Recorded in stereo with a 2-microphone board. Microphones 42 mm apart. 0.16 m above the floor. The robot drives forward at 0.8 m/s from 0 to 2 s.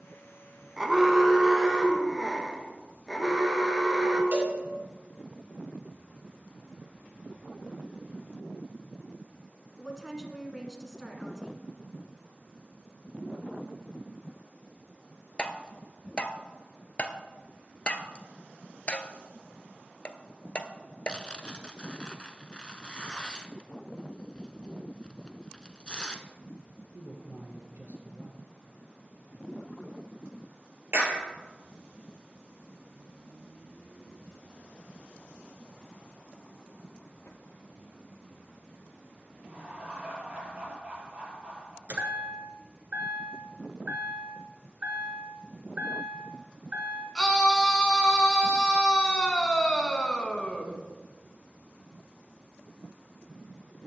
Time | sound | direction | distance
0.8 | an alarm | 10° right (ahead or behind) | 0.7 m
4.3 | a cowbell | 45° right (ahead or behind) | 2 m
9.8 | a woman speaking | 5° right (ahead or behind) | 1.4 m
15.4 | tapping | 30° left (ahead or behind) | 0.6 m
21.1 | tearing paper | 20° left (ahead or behind) | 0.6 m
26.9 | a man speaking | 50° right (ahead or behind) | 2.0 m
30.9 | a clap | 65° right (ahead or behind) | 2 m
37.2 | a drawer | 70° left (ahead or behind) | 1.2 m
39.4 | laughter | 30° right (ahead or behind) | 4 m
41.9 | a chime | 45° right (ahead or behind) | 1.4 m
47.1 | a scream | 15° left (ahead or behind) | 1.3 m